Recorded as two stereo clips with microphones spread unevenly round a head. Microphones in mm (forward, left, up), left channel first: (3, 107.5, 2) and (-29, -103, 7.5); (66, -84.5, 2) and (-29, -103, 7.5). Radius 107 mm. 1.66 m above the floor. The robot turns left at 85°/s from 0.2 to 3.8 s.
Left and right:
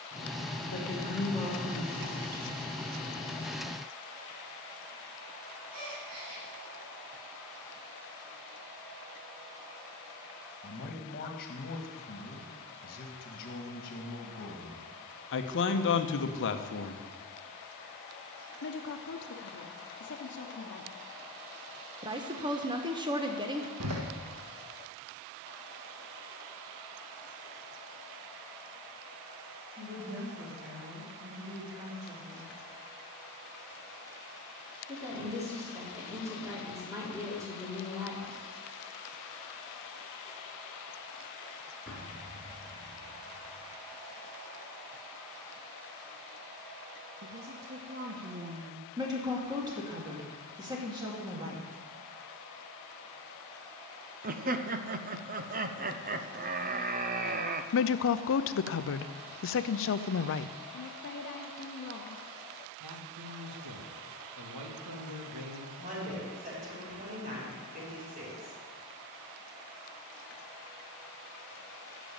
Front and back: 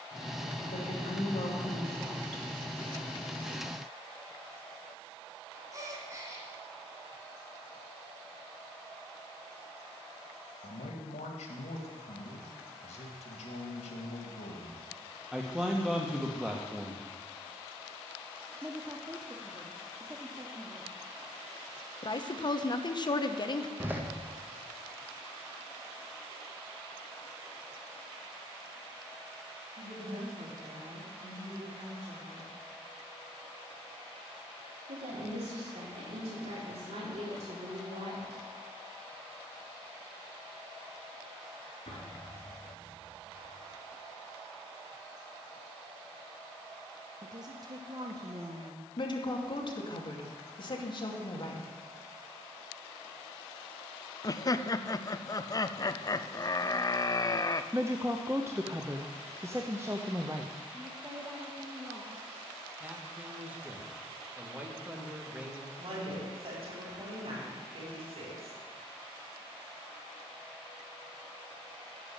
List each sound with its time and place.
0.7 s a woman speaking: 60° left, 3.5 m; by 2.4 s 85° right, 3.5 m
5.7 s a gasp: 115° right, 4.5 m
10.6 s a man speaking: 30° left, 1.8 m
15.3 s a man speaking: 105° left, 1.0 m
18.6 s a woman speaking: 120° left, 1.2 m
22.0 s a woman speaking: 30° right, 1.0 m
23.8 s a door slam: 100° right, 1.6 m
29.8 s a woman speaking: 175° right, 3.5 m
34.9 s a woman speaking: 175° right, 4.5 m
41.9 s an explosion: 10° right, 3.5 m
47.2 s a woman speaking: 130° right, 0.9 m
49.0 s a woman speaking: 25° right, 2.5 m
54.2 s laughter: 45° right, 0.7 m
57.7 s a woman speaking: 110° left, 0.6 m
60.7 s a woman speaking: 125° left, 1.0 m
62.8 s a man speaking: 95° right, 2 m
65.8 s a woman speaking: 150° right, 6 m